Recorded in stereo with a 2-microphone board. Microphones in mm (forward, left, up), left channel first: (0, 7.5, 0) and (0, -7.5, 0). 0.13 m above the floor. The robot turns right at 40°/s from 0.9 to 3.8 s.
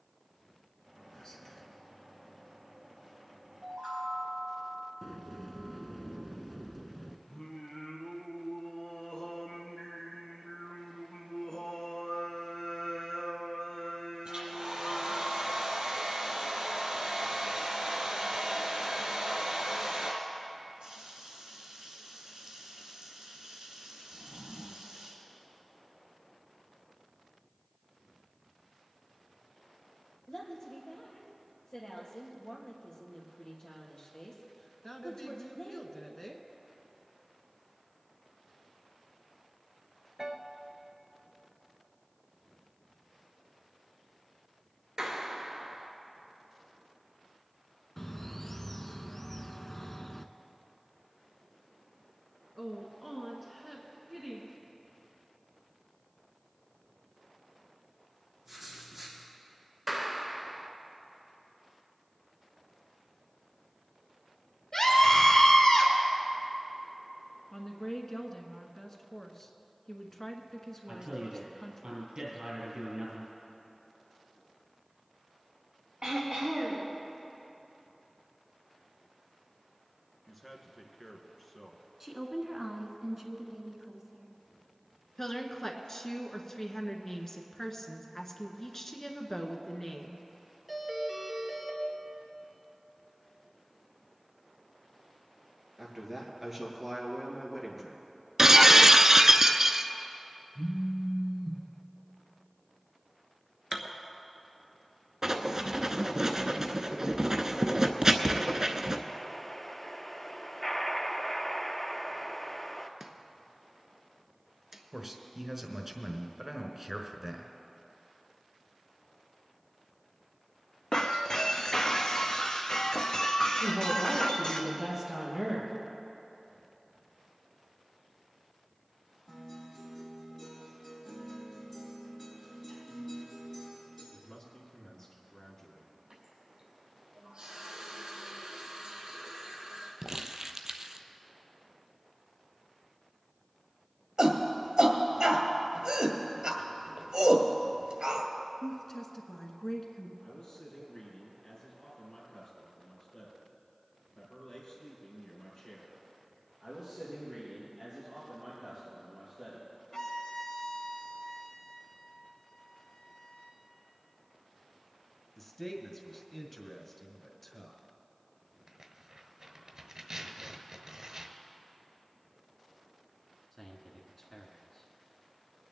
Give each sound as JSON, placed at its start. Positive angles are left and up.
{"t": 1.1, "sound": "whispering", "side_deg": 30, "distance_m": 1.1}
{"t": 3.6, "sound": "a chime", "side_deg": -65, "distance_m": 4.5}
{"t": 5.0, "sound": "a sliding door", "side_deg": 0, "distance_m": 0.5}
{"t": 7.3, "sound": "singing", "side_deg": 50, "distance_m": 1.9}
{"t": 14.2, "sound": "a hair dryer", "side_deg": -70, "distance_m": 3.0}
{"t": 20.8, "sound": "a running tap", "side_deg": -70, "distance_m": 3.5}
{"t": 24.1, "sound": "a drawer", "side_deg": -70, "distance_m": 1.7}
{"t": 30.3, "sound": "a woman speaking", "side_deg": 40, "distance_m": 3.0}
{"t": 34.8, "sound": "a woman speaking", "side_deg": 25, "distance_m": 1.1}
{"t": 40.2, "sound": "a piano", "side_deg": -40, "distance_m": 1.0}
{"t": 45.0, "sound": "a clap", "side_deg": -50, "distance_m": 1.4}
{"t": 48.0, "sound": "a bird", "side_deg": 20, "distance_m": 0.5}
{"t": 52.6, "sound": "a woman speaking", "side_deg": -5, "distance_m": 1.3}
{"t": 58.5, "sound": "writing", "side_deg": -15, "distance_m": 4.0}
{"t": 59.9, "sound": "a clap", "side_deg": -10, "distance_m": 1.1}
{"t": 64.7, "sound": "a scream", "side_deg": 35, "distance_m": 2.0}
{"t": 67.5, "sound": "a woman speaking", "side_deg": 30, "distance_m": 1.2}
{"t": 70.9, "sound": "a man speaking", "side_deg": -60, "distance_m": 3.5}
{"t": 76.0, "sound": "throat clearing", "side_deg": -40, "distance_m": 3.5}
{"t": 80.3, "sound": "a man speaking", "side_deg": 5, "distance_m": 1.5}
{"t": 82.0, "sound": "a woman speaking", "side_deg": -20, "distance_m": 1.3}
{"t": 85.2, "sound": "a woman speaking", "side_deg": 30, "distance_m": 1.3}
{"t": 90.7, "sound": "a doorbell", "side_deg": -10, "distance_m": 2.5}
{"t": 95.8, "sound": "a man speaking", "side_deg": -10, "distance_m": 2.5}
{"t": 98.4, "sound": "breaking glass", "side_deg": -35, "distance_m": 0.6}
{"t": 100.5, "sound": "a phone buzzing", "side_deg": 35, "distance_m": 2.5}
{"t": 103.7, "sound": "dishes clattering", "side_deg": -25, "distance_m": 1.1}
{"t": 105.2, "sound": "writing", "side_deg": -40, "distance_m": 0.8}
{"t": 109.1, "sound": "an explosion", "side_deg": 20, "distance_m": 0.7}
{"t": 113.0, "sound": "chopping", "side_deg": -25, "distance_m": 1.0}
{"t": 114.9, "sound": "a man speaking", "side_deg": -15, "distance_m": 1.3}
{"t": 120.9, "sound": "breaking glass", "side_deg": 70, "distance_m": 1.1}
{"t": 123.6, "sound": "a woman speaking", "side_deg": -20, "distance_m": 3.5}
{"t": 129.3, "sound": "a guitar", "side_deg": 10, "distance_m": 5.0}
{"t": 134.1, "sound": "a man speaking", "side_deg": 40, "distance_m": 1.8}
{"t": 136.1, "sound": "a running tap", "side_deg": -65, "distance_m": 3.0}
{"t": 140.0, "sound": "crumpling", "side_deg": -45, "distance_m": 0.9}
{"t": 144.2, "sound": "a shout", "side_deg": -60, "distance_m": 1.9}
{"t": 148.6, "sound": "a woman speaking", "side_deg": 30, "distance_m": 1.2}
{"t": 150.2, "sound": "a man speaking", "side_deg": 50, "distance_m": 4.0}
{"t": 156.6, "sound": "a man speaking", "side_deg": -25, "distance_m": 3.0}
{"t": 159.9, "sound": "a violin", "side_deg": 50, "distance_m": 1.7}
{"t": 165.4, "sound": "a man speaking", "side_deg": 20, "distance_m": 1.8}
{"t": 168.7, "sound": "tearing paper", "side_deg": -40, "distance_m": 1.1}
{"t": 173.5, "sound": "a man speaking", "side_deg": 20, "distance_m": 1.2}